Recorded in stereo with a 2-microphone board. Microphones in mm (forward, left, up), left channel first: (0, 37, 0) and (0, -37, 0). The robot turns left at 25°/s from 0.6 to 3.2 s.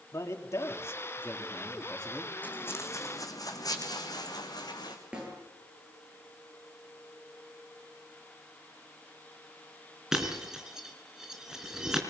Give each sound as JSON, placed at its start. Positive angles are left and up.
{"t": 0.1, "sound": "a man speaking", "azimuth_deg": 45, "distance_m": 3.0}
{"t": 2.4, "sound": "footsteps", "side_deg": 25, "distance_m": 2.5}
{"t": 5.1, "sound": "a snare drum", "side_deg": -15, "distance_m": 10.0}
{"t": 10.1, "sound": "breaking glass", "side_deg": -10, "distance_m": 4.0}